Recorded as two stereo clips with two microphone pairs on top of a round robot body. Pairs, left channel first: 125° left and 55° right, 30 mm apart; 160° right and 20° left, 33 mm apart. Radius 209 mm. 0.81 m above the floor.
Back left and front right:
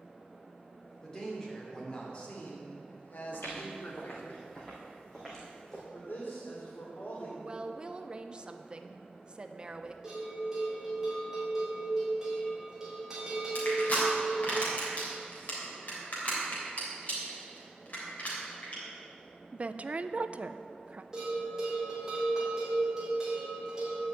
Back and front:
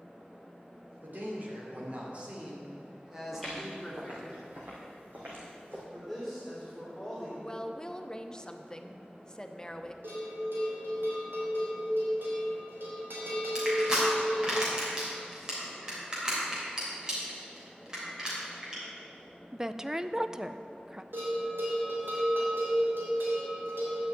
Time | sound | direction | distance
1.0 | a man speaking | 55° left | 3 m
3.3 | footsteps | 130° left | 0.8 m
5.9 | a man speaking | 110° left | 3.5 m
7.4 | a woman speaking | 105° right | 1.1 m
10.0 | a bell | 30° left | 4.5 m
13.6 | crushing | 90° left | 3.5 m
19.5 | a woman speaking | 40° right | 0.7 m
21.1 | a bell | 25° left | 3.5 m